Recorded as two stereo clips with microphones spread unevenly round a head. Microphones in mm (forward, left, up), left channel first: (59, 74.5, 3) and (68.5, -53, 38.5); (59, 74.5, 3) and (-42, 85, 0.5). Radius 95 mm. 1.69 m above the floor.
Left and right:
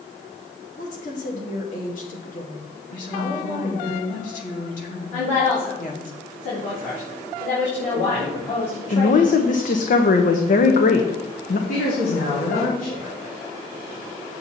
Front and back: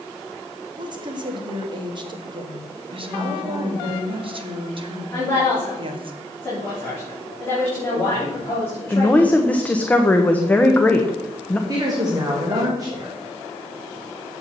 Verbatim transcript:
Let's consider your age to begin with. You sound young, very much to your return. I'm glad also, yes, said the voice harshly, and I wish to know why you proposed to betray. The noise of this discovery was very great. Peters was now in an armchair.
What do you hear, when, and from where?
0.8 s a woman speaking: 130° left, 1.9 m
2.9 s a woman speaking: 140° left, 1.4 m
5.1 s a woman speaking: 60° left, 3.5 m
8.9 s a woman speaking: 70° left, 0.9 m
11.7 s a woman speaking: 120° left, 1.7 m